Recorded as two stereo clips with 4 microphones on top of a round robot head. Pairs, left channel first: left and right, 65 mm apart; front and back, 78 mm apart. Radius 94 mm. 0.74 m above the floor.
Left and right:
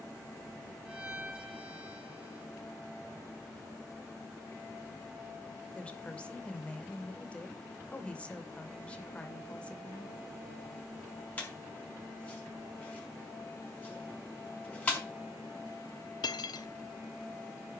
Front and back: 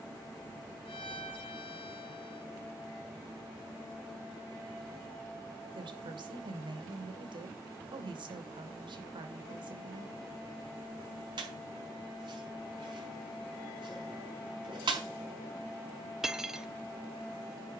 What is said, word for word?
There's Percy and Meg and little Dick. Oh, he's so kind, she cried impulsively.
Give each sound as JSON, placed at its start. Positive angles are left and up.
{"t": 0.8, "sound": "a violin", "azimuth_deg": -10, "distance_m": 1.0}
{"t": 5.8, "sound": "a woman speaking", "azimuth_deg": 165, "distance_m": 2.5}
{"t": 11.4, "sound": "a squeak", "azimuth_deg": 155, "distance_m": 4.5}
{"t": 16.2, "sound": "cutlery clinking", "azimuth_deg": 95, "distance_m": 0.8}